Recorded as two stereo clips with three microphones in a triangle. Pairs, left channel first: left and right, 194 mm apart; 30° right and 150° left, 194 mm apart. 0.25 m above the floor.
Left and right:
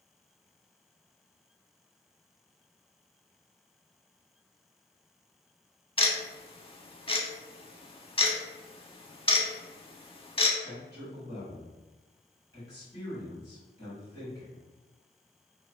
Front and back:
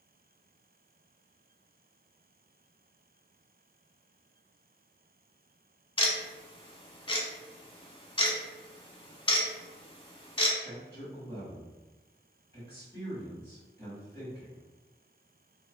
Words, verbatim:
Chapter eleven. Experience and Thinking.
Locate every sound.
6.0 s ticking: 25° left, 0.5 m
10.6 s a man speaking: 35° left, 1.3 m